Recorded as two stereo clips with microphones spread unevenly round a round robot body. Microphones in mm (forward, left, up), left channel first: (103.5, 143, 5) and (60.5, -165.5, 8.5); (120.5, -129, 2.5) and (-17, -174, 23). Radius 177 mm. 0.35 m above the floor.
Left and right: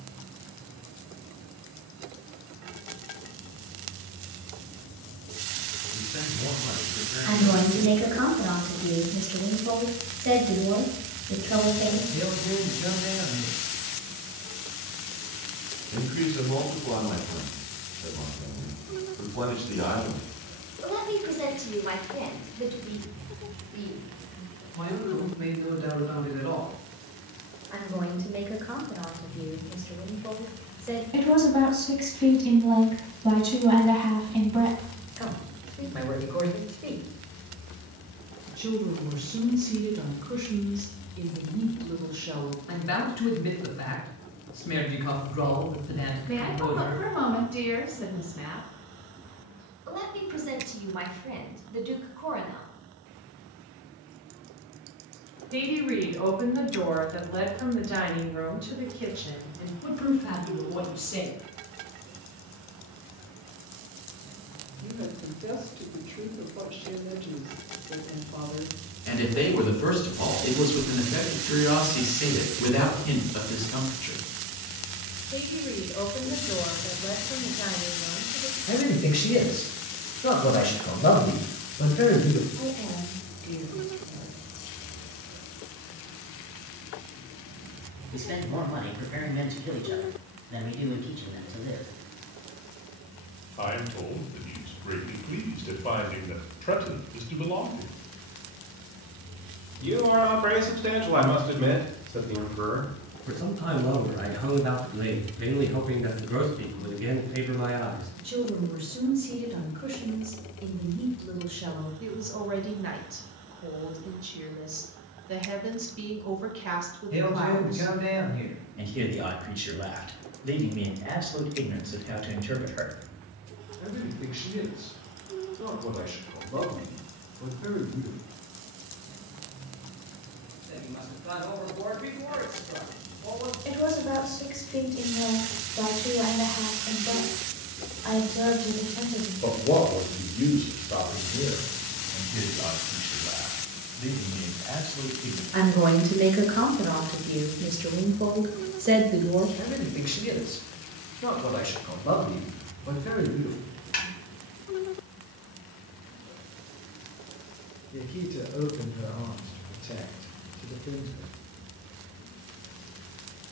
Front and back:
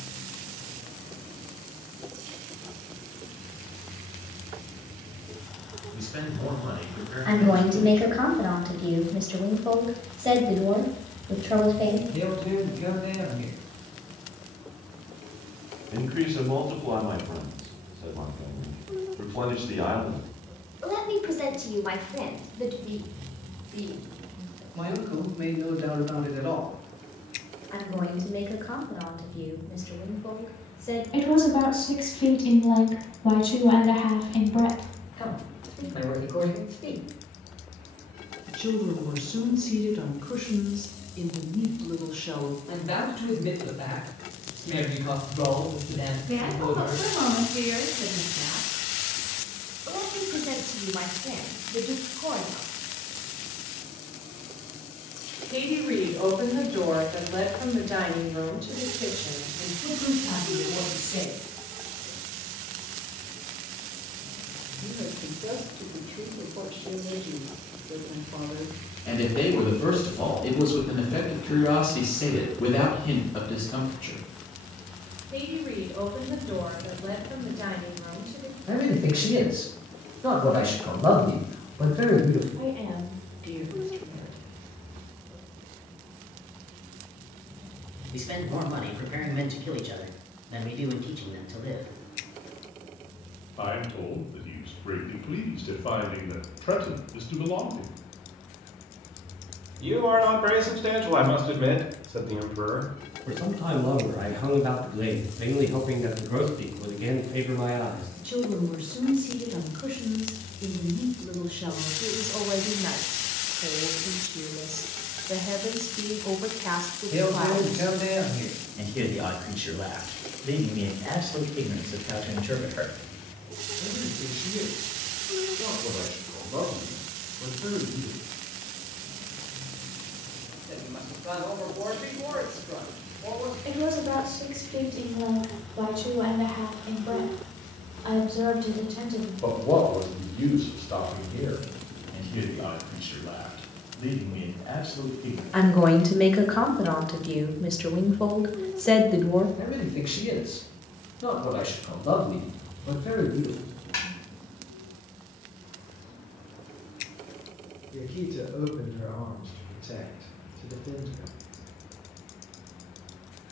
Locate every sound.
5.9 s a man speaking: 130° right, 1.6 m
7.2 s a woman speaking: 105° right, 1.8 m
12.1 s a man speaking: 50° left, 2 m
15.9 s a man speaking: 105° right, 2.5 m
20.8 s a woman speaking: 65° right, 1.3 m
22.8 s a woman speaking: 85° right, 1.5 m
24.7 s a man speaking: 95° right, 2.0 m
27.7 s a woman speaking: 20° right, 1.3 m
31.1 s a woman speaking: 25° right, 1.6 m
35.2 s a man speaking: 10° right, 1.6 m
38.5 s a woman speaking: 35° right, 1.0 m
42.7 s a man speaking: 55° left, 1.7 m
46.3 s a woman speaking: straight behind, 1.3 m
49.9 s a woman speaking: 115° right, 1.5 m
55.5 s a woman speaking: 105° right, 2.5 m
59.8 s a woman speaking: 75° left, 1.7 m
64.8 s a woman speaking: 145° right, 0.9 m
69.0 s a man speaking: 80° left, 1.4 m
75.3 s a woman speaking: 140° left, 0.8 m
78.7 s a man speaking: 115° left, 0.9 m
82.6 s a woman speaking: 140° right, 1.4 m
88.1 s a man speaking: 110° right, 2.5 m
93.6 s a man speaking: 25° left, 1.1 m
99.8 s a man speaking: 140° right, 1.0 m
103.3 s a man speaking: 110° right, 2.5 m
108.2 s a woman speaking: 65° right, 1.1 m
112.0 s a woman speaking: 90° right, 1.0 m
117.1 s a man speaking: 100° right, 2 m
118.8 s a man speaking: 70° right, 1.3 m
123.8 s a man speaking: 135° right, 1.0 m
130.7 s a woman speaking: 90° right, 1.9 m
133.7 s a woman speaking: 175° left, 1.0 m
139.4 s a man speaking: 45° left, 0.9 m
142.1 s a man speaking: 15° right, 1.8 m
145.5 s a woman speaking: 55° right, 1.0 m
149.6 s a man speaking: 30° left, 1.3 m
153.9 s a snare drum: 55° left, 0.9 m
157.9 s a man speaking: 70° left, 0.9 m